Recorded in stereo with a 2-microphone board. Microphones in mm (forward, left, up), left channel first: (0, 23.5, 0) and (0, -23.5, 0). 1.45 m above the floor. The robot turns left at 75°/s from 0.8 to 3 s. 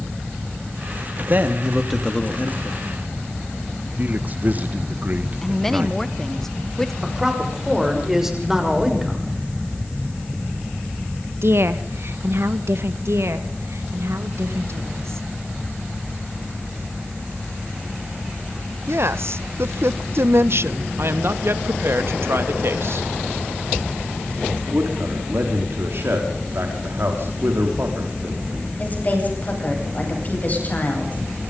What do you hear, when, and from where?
1.2 s a man speaking: 125° right, 2.5 m; by 2.8 s 110° left, 2.5 m
4.0 s a man speaking: 35° right (ahead or behind), 1.4 m
5.4 s a woman speaking: 10° left (ahead or behind), 1.5 m
7.0 s a man speaking: 10° right (ahead or behind), 6 m
11.4 s a woman speaking: 60° right (ahead or behind), 1.5 m
13.1 s a woman speaking: 70° right (ahead or behind), 2.5 m
18.9 s a woman speaking: 65° right (ahead or behind), 0.9 m
21.0 s a woman speaking: 60° right (ahead or behind), 2.5 m
24.7 s a man speaking: 55° right (ahead or behind), 4 m
28.8 s a woman speaking: 35° left (ahead or behind), 9.5 m